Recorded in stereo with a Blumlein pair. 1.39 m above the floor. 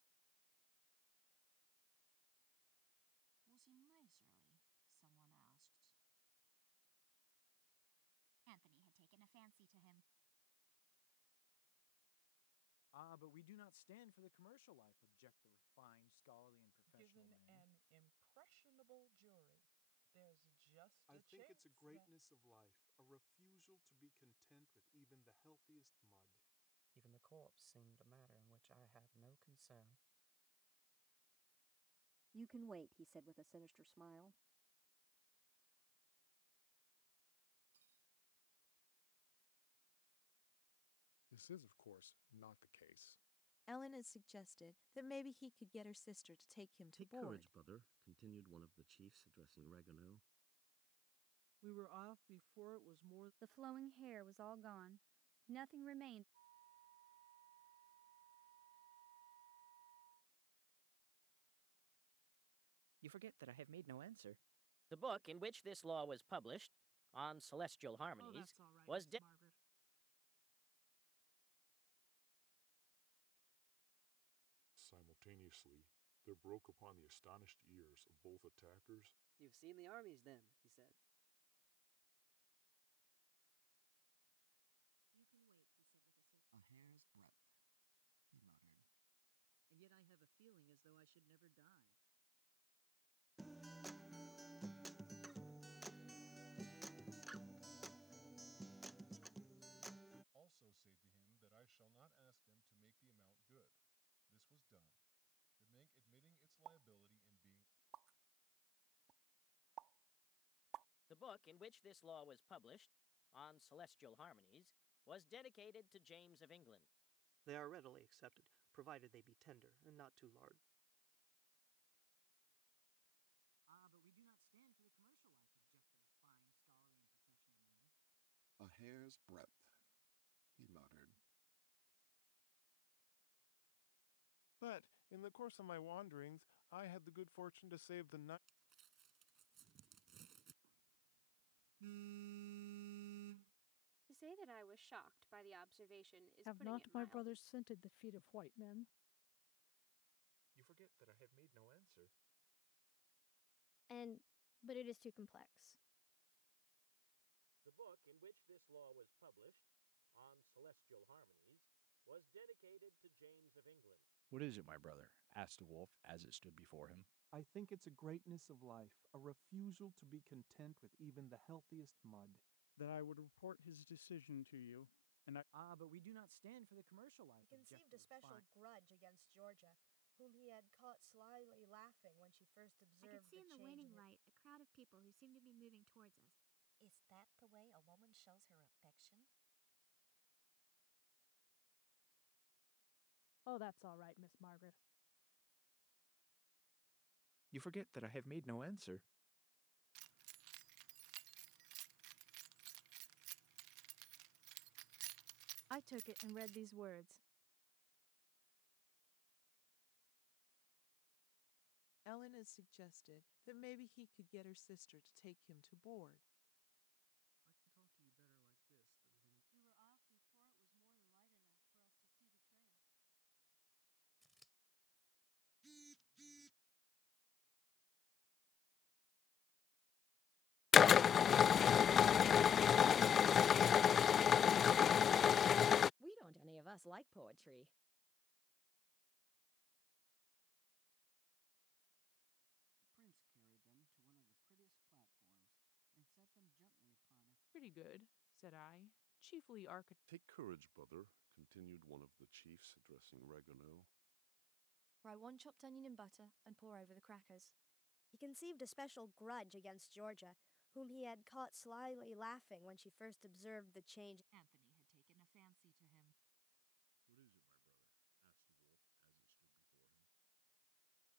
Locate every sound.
3.5 s a woman speaking: 30° right
8.5 s a woman speaking: 45° right
12.9 s a man speaking: 55° left
16.9 s a woman speaking: 45° right
21.1 s a man speaking: 5° left
26.9 s a man speaking: 20° right
32.3 s a woman speaking: 15° right
37.7 s cutlery clinking: 65° right
41.3 s a man speaking: 60° left
43.7 s a woman speaking: 10° left
47.0 s a man speaking: 25° right
51.6 s a woman speaking: 40° right
53.4 s a woman speaking: 35° right
56.3 s a flute: 60° right
63.0 s a man speaking: 60° right
64.9 s a man speaking: 15° right
68.2 s a woman speaking: 35° right
74.8 s a man speaking: 40° right
79.4 s a man speaking: 40° right
85.1 s a woman speaking: 70° right
86.5 s a man speaking: 70° right
89.7 s a man speaking: 55° right
93.4 s a guitar: 5° right
100.3 s a man speaking: 20° right
106.7 s a pop: 30° right
111.1 s a man speaking: 25° left
117.5 s a man speaking: 30° right
123.7 s a man speaking: 60° right
128.6 s a man speaking: 45° right
134.6 s a man speaking: 55° left
138.5 s crumpling: 30° right
140.6 s a phone buzzing: 55° right
144.1 s a woman speaking: 15° right
146.4 s a woman speaking: 40° left
150.6 s a man speaking: 45° right
153.9 s a woman speaking: 25° left
157.7 s a man speaking: 70° right
164.3 s a man speaking: 40° right
167.3 s a man speaking: 30° right
172.8 s a man speaking: 65° left
175.5 s a man speaking: 55° right
177.4 s a woman speaking: 45° right
183.0 s a woman speaking: 30° right
186.8 s a woman speaking: 35° right
193.5 s a woman speaking: 45° left
197.5 s a man speaking: straight ahead
199.9 s keys jangling: 40° right
205.7 s a woman speaking: 35° right
212.1 s a woman speaking: 45° left
217.4 s a man speaking: 45° right
219.5 s a woman speaking: 50° right
224.2 s scissors: straight ahead
225.6 s a phone buzzing: 10° right
230.7 s a drill: 25° left
236.0 s a woman speaking: straight ahead
242.8 s a man speaking: 30° right
247.5 s a woman speaking: 35° left
250.1 s a man speaking: 55° right
255.0 s a woman speaking: 20° right
258.1 s a woman speaking: 5° left
264.3 s a woman speaking: 35° right
267.1 s a man speaking: 60° right